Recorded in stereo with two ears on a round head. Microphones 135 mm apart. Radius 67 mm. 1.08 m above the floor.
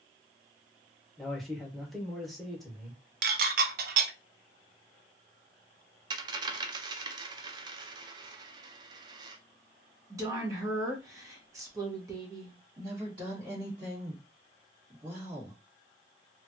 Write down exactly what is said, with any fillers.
Now if she had nothing more to say to me, "Darn her!" exploded Davy. Never done anything well.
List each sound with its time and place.
1.2 s a man speaking: centre (ahead or behind), 1.2 m
3.2 s dishes clattering: 65° right (ahead or behind), 0.6 m
6.1 s a dropped coin: 30° right (ahead or behind), 0.5 m
10.1 s a woman speaking: 20° right (ahead or behind), 1.4 m
12.8 s a woman speaking: 25° right (ahead or behind), 1.6 m